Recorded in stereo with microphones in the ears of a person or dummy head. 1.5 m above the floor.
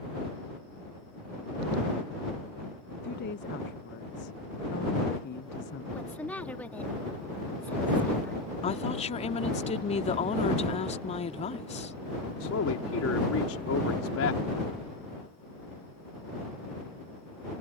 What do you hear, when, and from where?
3.0 s a woman speaking: 55° left (ahead or behind)
5.9 s a woman speaking: 5° left (ahead or behind)
8.6 s a woman speaking: 30° left (ahead or behind)
12.4 s a man speaking: 70° left (ahead or behind)